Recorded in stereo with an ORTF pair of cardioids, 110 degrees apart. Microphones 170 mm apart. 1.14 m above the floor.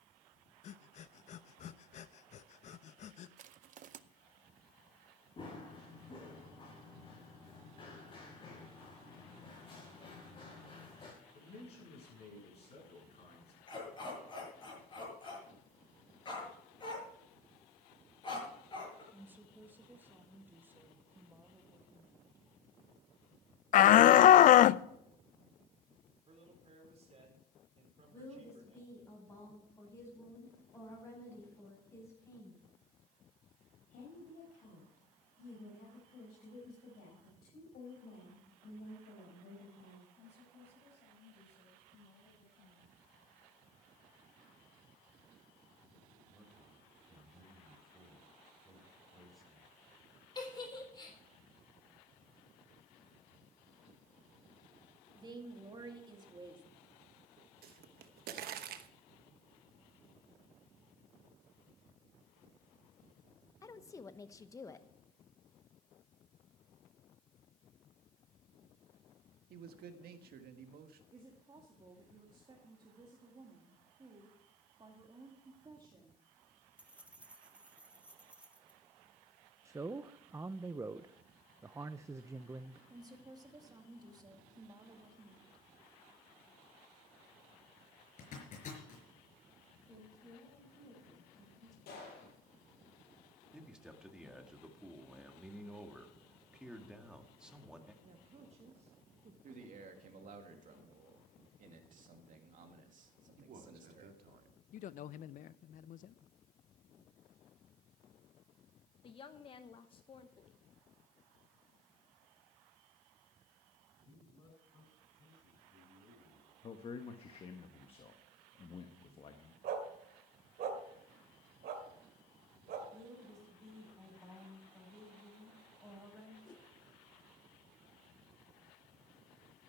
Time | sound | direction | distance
0.6 | breathing | 45° left | 0.7 m
3.4 | crushing | 50° right | 0.6 m
5.4 | running footsteps | 30° left | 6 m
11.3 | a man speaking | 40° left | 8.5 m
13.7 | a dog barking | 30° left | 8 m
19.1 | a woman speaking | 10° right | 1.8 m
23.7 | a shout | 50° left | 0.5 m
26.3 | a man speaking | 40° right | 4.5 m
28.1 | a woman speaking | 15° left | 9 m
33.9 | a woman speaking | 65° left | 5.5 m
40.2 | a woman speaking | 40° left | 8 m
46.3 | a man speaking | straight ahead | 5.5 m
50.4 | a giggle | 25° left | 3.5 m
55.1 | a woman speaking | 25° right | 2.5 m
57.6 | a pop | 65° right | 1.0 m
63.6 | a woman speaking | 20° left | 0.9 m
69.5 | a man speaking | 65° right | 1.6 m
71.1 | a woman speaking | 25° right | 1.8 m
76.8 | keys jangling | 5° right | 1.3 m
79.7 | a man speaking | 20° right | 0.5 m
82.9 | a woman speaking | 25° right | 2 m
88.2 | a zipper | 50° left | 5 m
89.9 | a woman speaking | 20° left | 7 m
91.9 | a gunshot | 65° left | 6.5 m
93.5 | a man speaking | 5° right | 2.0 m
98.0 | a man speaking | 40° right | 1.5 m
99.4 | a man speaking | 50° right | 2.5 m
103.4 | a man speaking | 65° right | 2 m
104.7 | a man speaking | 55° left | 0.6 m
109.0 | a woman speaking | 30° left | 0.8 m
114.0 | a man speaking | 25° left | 9.5 m
116.6 | a man speaking | 35° left | 1.3 m
119.6 | a dog barking | 70° right | 2 m
122.9 | a woman speaking | straight ahead | 8.5 m
126.5 | a whoosh | 25° left | 1.7 m